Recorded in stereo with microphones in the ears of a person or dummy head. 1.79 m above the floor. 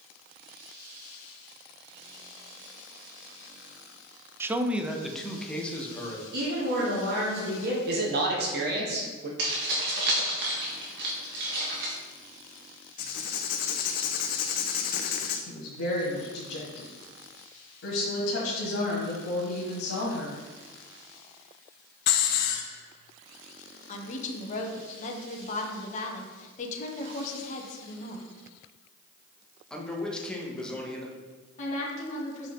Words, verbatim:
Show me that the two cases are... Even more than alarm to be given. Is it not experience? What? He was very much dejected. Ursula touched his arm before he even saw her. On reaching the road which led through the bottom of the valley, they turned their horses' heads to the north. Under which king, Bezonian? I'm acting on the pres-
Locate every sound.
4.4 s a man speaking: 15° right (ahead or behind), 0.5 m; by 6.2 s 5° left (ahead or behind), 1.6 m
6.3 s a woman speaking: 65° right (ahead or behind), 2 m
7.9 s a man speaking: 60° right (ahead or behind), 1.4 m
9.4 s keys jangling: 60° right (ahead or behind), 1.5 m
13.0 s writing: 55° left (ahead or behind), 0.6 m
15.5 s a woman speaking: 80° left, 1.7 m
22.1 s a hiss: 60° left (ahead or behind), 0.6 m
23.9 s a woman speaking: 45° left (ahead or behind), 1.3 m
29.7 s a man speaking: 5° left (ahead or behind), 1.4 m
31.6 s a woman speaking: 45° left (ahead or behind), 2 m